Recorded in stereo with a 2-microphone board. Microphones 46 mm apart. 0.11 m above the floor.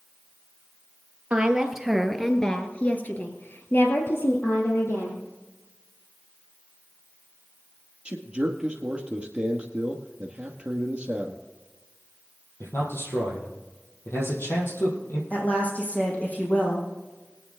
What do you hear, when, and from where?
1.3 s a woman speaking: 20° right (ahead or behind), 2 m; by 5.2 s 65° left (ahead or behind), 3 m
8.1 s a man speaking: 20° right (ahead or behind), 2 m
12.6 s a man speaking: 65° left (ahead or behind), 4.5 m
15.3 s a woman speaking: 40° left (ahead or behind), 5.5 m